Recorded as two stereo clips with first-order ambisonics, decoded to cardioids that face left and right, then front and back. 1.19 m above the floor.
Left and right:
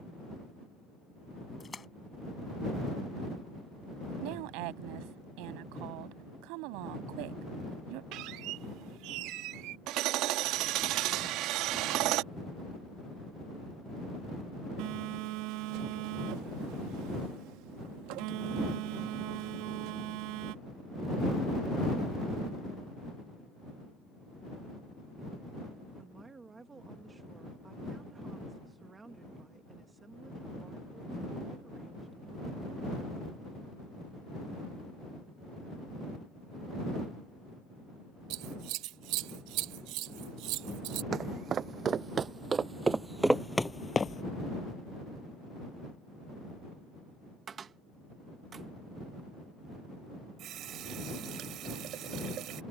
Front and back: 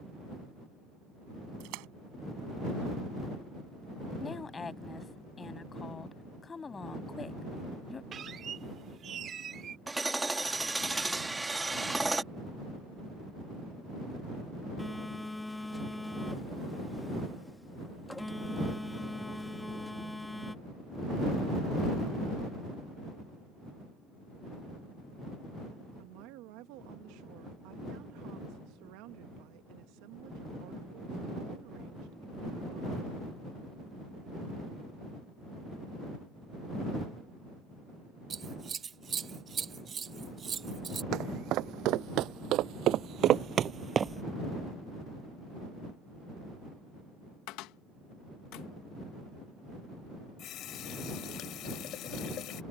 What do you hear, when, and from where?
1.6 s a splash: 165° left
4.2 s a woman speaking: 75° right
8.1 s a squeak: 120° right
9.9 s hammering: 100° right
14.8 s a phone buzzing: 85° right
26.0 s a woman speaking: 165° right
38.3 s scissors: 115° right
41.1 s footsteps: 145° right; by 44.2 s 120° left
47.5 s a cupboard door: 25° right
50.4 s a running tap: 45° right